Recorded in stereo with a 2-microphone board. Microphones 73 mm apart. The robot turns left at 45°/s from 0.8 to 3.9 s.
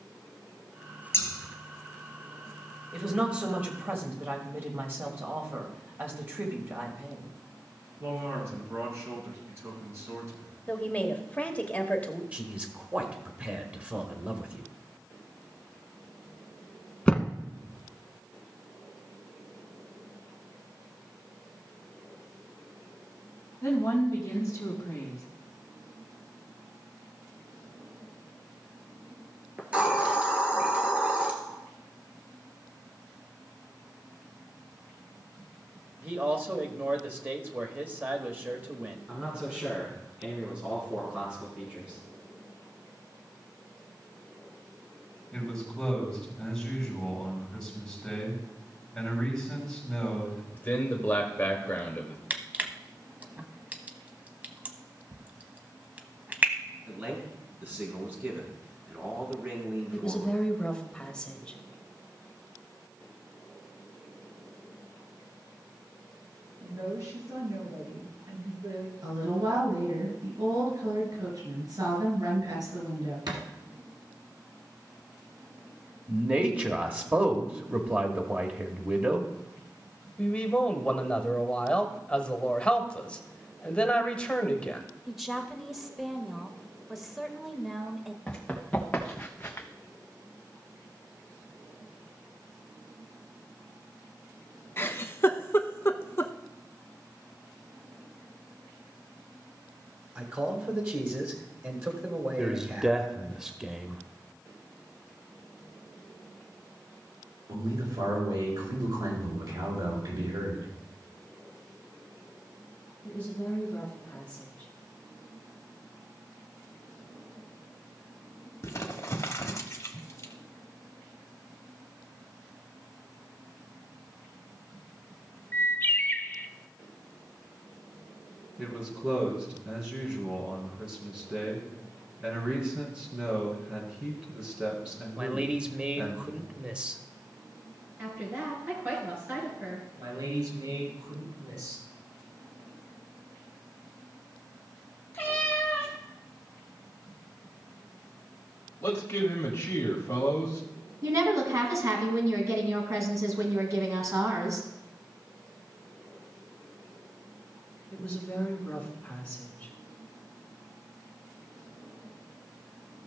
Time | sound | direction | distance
1.1 | scissors | 40° left (ahead or behind) | 4 m
2.9 | a woman speaking | 5° right | 1.8 m
8.0 | a man speaking | 40° right (ahead or behind) | 4 m
10.7 | a woman speaking | 20° left (ahead or behind) | 1.1 m
12.3 | a man speaking | 20° right (ahead or behind) | 1.3 m
17.1 | a thud | 15° left (ahead or behind) | 0.9 m
23.6 | a woman speaking | 25° left (ahead or behind) | 2.5 m
29.6 | a hiss | 20° right (ahead or behind) | 1.7 m
36.0 | a man speaking | 25° right (ahead or behind) | 1.1 m
39.1 | a man speaking | 15° right (ahead or behind) | 3 m
45.3 | a man speaking | 5° left (ahead or behind) | 5.5 m
50.5 | a man speaking | 25° left (ahead or behind) | 1.5 m
52.3 | crushing | 25° right (ahead or behind) | 0.8 m
56.9 | a man speaking | 30° right (ahead or behind) | 3 m
59.9 | a woman speaking | 10° left (ahead or behind) | 1.3 m
66.6 | a woman speaking | 55° right (ahead or behind) | 6 m
69.0 | a woman speaking | 70° right (ahead or behind) | 4.5 m
73.3 | a thud | 75° right (ahead or behind) | 1.7 m
76.1 | a man speaking | 25° right (ahead or behind) | 1.0 m
80.2 | a man speaking | 15° left (ahead or behind) | 1.1 m
85.1 | a woman speaking | 5° right (ahead or behind) | 0.9 m
88.3 | running footsteps | 5° left (ahead or behind) | 3.5 m
94.8 | a giggle | 30° left (ahead or behind) | 0.6 m
100.2 | a man speaking | 25° right (ahead or behind) | 1.6 m
102.4 | a man speaking | 10° right (ahead or behind) | 0.8 m
107.5 | a man speaking | 75° right (ahead or behind) | 5 m
113.0 | a woman speaking | 20° left (ahead or behind) | 1.5 m
118.6 | crumpling | 45° left (ahead or behind) | 1.1 m
125.5 | a bird | 30° left (ahead or behind) | 0.5 m
128.6 | a man speaking | 15° right (ahead or behind) | 3.5 m
135.2 | a man speaking | 15° right (ahead or behind) | 0.9 m
138.0 | a woman speaking | 30° right (ahead or behind) | 4.5 m
140.0 | a man speaking | 75° right (ahead or behind) | 5 m
145.1 | a cat meowing | 25° left (ahead or behind) | 3.5 m
148.8 | a man speaking | 35° left (ahead or behind) | 1.7 m
151.0 | a woman speaking | 50° right (ahead or behind) | 2.5 m
157.9 | a woman speaking | 15° left (ahead or behind) | 3.5 m